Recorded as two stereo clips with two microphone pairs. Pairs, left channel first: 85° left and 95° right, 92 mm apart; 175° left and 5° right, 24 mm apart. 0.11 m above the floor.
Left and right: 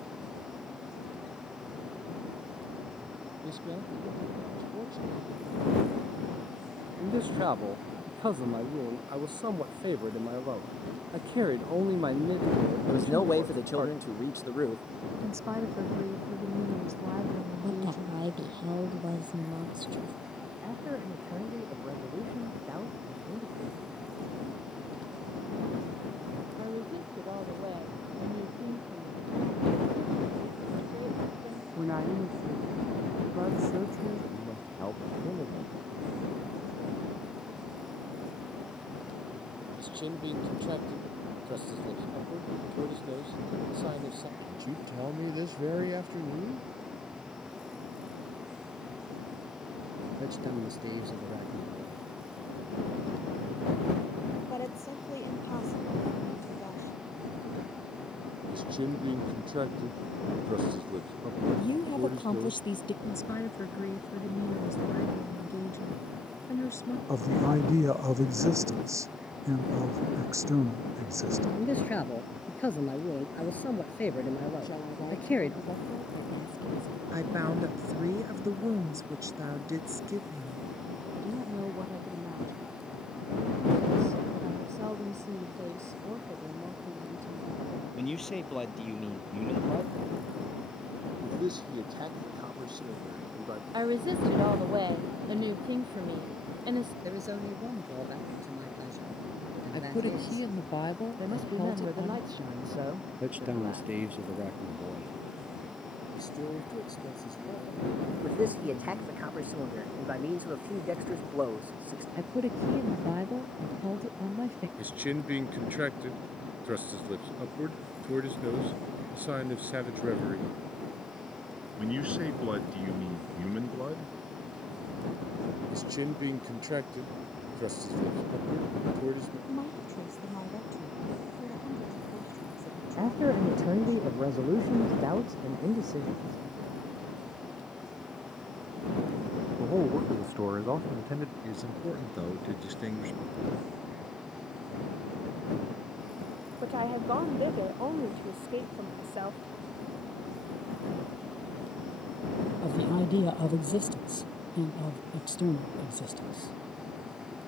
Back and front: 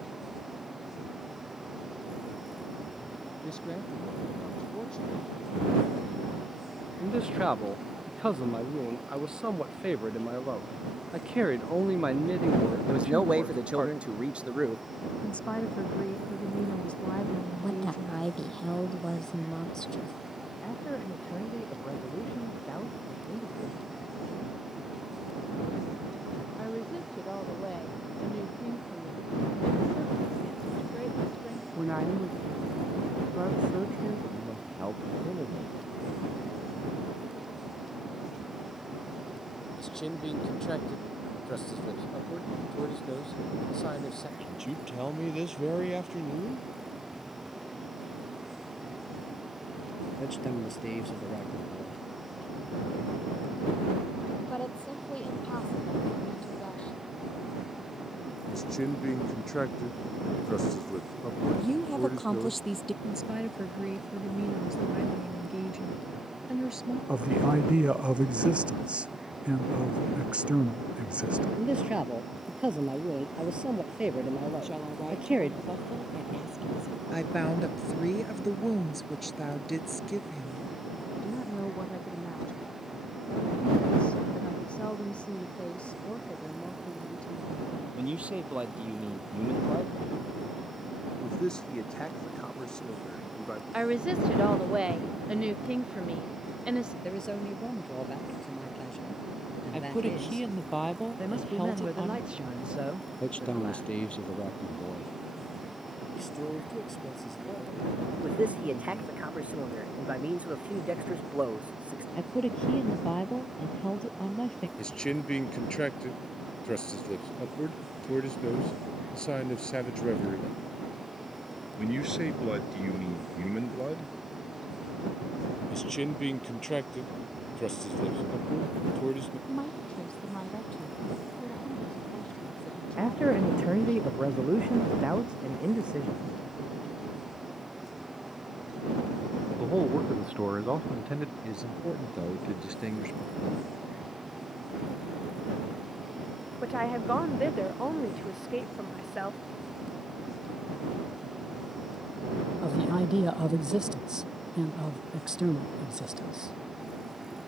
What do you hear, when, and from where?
3.4 s a man speaking: 130° right
7.0 s a man speaking: 65° right
12.9 s a man speaking: 25° left
15.2 s a woman speaking: 155° right
17.6 s a woman speaking: 125° right
20.6 s a man speaking: 165° right
26.6 s a woman speaking: 115° right
31.8 s a woman speaking: 40° right
34.3 s a man speaking: 15° left
39.8 s a man speaking: 120° right
44.4 s a man speaking: 70° right
50.2 s a man speaking: 105° right
54.5 s a woman speaking: 140° left
58.5 s a man speaking: 110° right
61.6 s a woman speaking: 90° left
63.0 s a woman speaking: 45° left
67.1 s a man speaking: 40° right
71.6 s a man speaking: 15° left
74.6 s a woman speaking: 65° left
77.1 s a woman speaking: 105° right
81.1 s a woman speaking: 150° right
88.0 s a man speaking: straight ahead
91.2 s a man speaking: 130° right
93.7 s a woman speaking: 60° right
97.0 s a man speaking: 130° right
99.7 s a woman speaking: 95° left
101.2 s a man speaking: 55° right
103.2 s a man speaking: 170° right
106.1 s a man speaking: 95° left
108.2 s a man speaking: 25° right
112.2 s a woman speaking: 150° right
114.8 s a man speaking: 160° right
121.8 s a man speaking: 40° right
125.7 s a man speaking: 120° right
129.5 s a woman speaking: 135° left
133.0 s a man speaking: 55° right
139.6 s a man speaking: 40° right
141.4 s a man speaking: 10° right
146.6 s a woman speaking: 85° right
152.6 s a man speaking: 55° left